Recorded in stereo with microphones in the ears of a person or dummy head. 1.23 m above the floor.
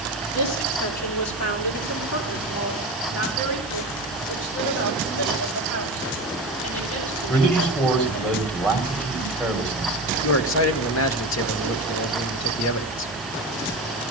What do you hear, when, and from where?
0.3 s a woman speaking: 85° left, 3 m; by 8.3 s 65° left (ahead or behind), 8.5 m
7.3 s a man speaking: 5° left (ahead or behind), 3 m
10.2 s a man speaking: 65° left (ahead or behind), 1.5 m